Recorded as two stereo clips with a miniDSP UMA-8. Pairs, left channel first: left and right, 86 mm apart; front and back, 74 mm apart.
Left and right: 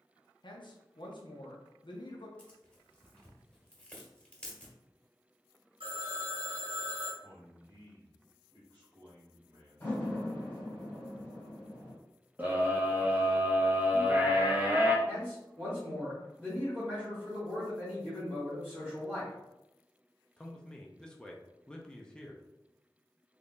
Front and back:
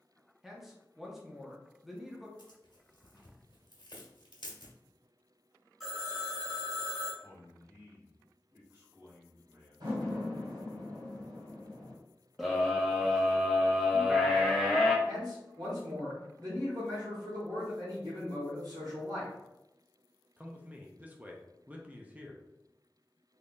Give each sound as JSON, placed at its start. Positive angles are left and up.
{"t": 0.4, "sound": "a man speaking", "azimuth_deg": 95, "distance_m": 0.8}
{"t": 2.4, "sound": "tearing paper", "azimuth_deg": 10, "distance_m": 1.3}
{"t": 5.8, "sound": "a phone ringing", "azimuth_deg": -95, "distance_m": 1.1}
{"t": 7.2, "sound": "a man speaking", "azimuth_deg": -115, "distance_m": 1.9}
{"t": 9.8, "sound": "a door slam", "azimuth_deg": 160, "distance_m": 1.5}
{"t": 12.4, "sound": "a scream", "azimuth_deg": -95, "distance_m": 0.6}
{"t": 15.1, "sound": "a man speaking", "azimuth_deg": -165, "distance_m": 1.9}
{"t": 20.4, "sound": "a man speaking", "azimuth_deg": 155, "distance_m": 0.5}